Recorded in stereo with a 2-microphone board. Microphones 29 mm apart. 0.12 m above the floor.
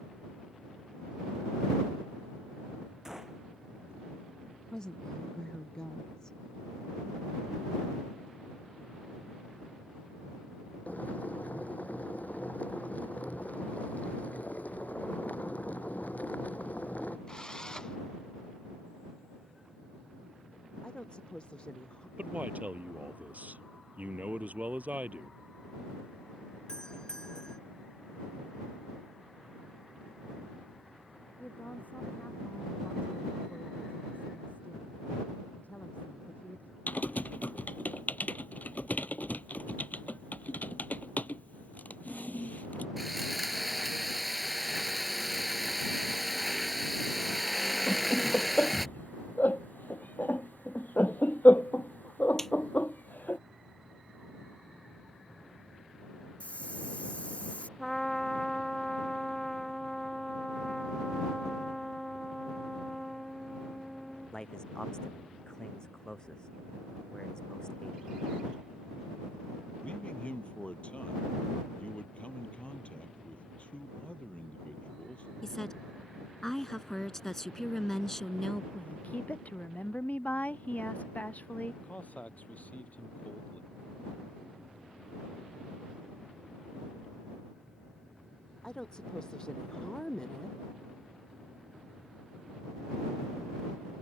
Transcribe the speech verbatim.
Presently we heard guns. I don't suppose there's any harm. But why tell you all this? You know it as well as I do. We had gone some half mile along the river where we Life is obstinate, clings closest, where it's most hated. Leaving him for a time, you would come in contact with two other individuals. He said, I have heard that superior men show no... Will you keep it to remember me by? He asked bashfully. Cossacks received him coldly. I don't suppose there's any harm in it.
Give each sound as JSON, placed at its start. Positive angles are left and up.
{"t": 3.0, "sound": "a gunshot", "side_deg": -20}
{"t": 4.7, "sound": "a woman speaking", "side_deg": 20}
{"t": 10.9, "sound": "boiling", "side_deg": 55}
{"t": 17.3, "sound": "a drill", "side_deg": 25}
{"t": 20.8, "sound": "a woman speaking", "side_deg": 35}
{"t": 22.2, "sound": "a man speaking", "side_deg": -60}
{"t": 26.7, "sound": "a doorbell", "side_deg": 25}
{"t": 31.4, "sound": "a woman speaking", "side_deg": 55}
{"t": 36.9, "sound": "typing on a keyboard", "side_deg": 65}
{"t": 43.0, "sound": "sawing", "side_deg": -5}
{"t": 47.9, "sound": "laughter", "side_deg": 65}
{"t": 52.4, "sound": "a snare drum", "side_deg": 10}
{"t": 56.4, "sound": "a hiss", "side_deg": 45}
{"t": 57.8, "sound": "a trumpet", "side_deg": 10}
{"t": 64.3, "sound": "a man speaking", "side_deg": 25}
{"t": 69.8, "sound": "a man speaking", "side_deg": 45}
{"t": 75.4, "sound": "a woman speaking", "side_deg": 15}
{"t": 78.7, "sound": "a woman speaking", "side_deg": 55}
{"t": 81.8, "sound": "a man speaking", "side_deg": 50}
{"t": 88.6, "sound": "a woman speaking", "side_deg": 25}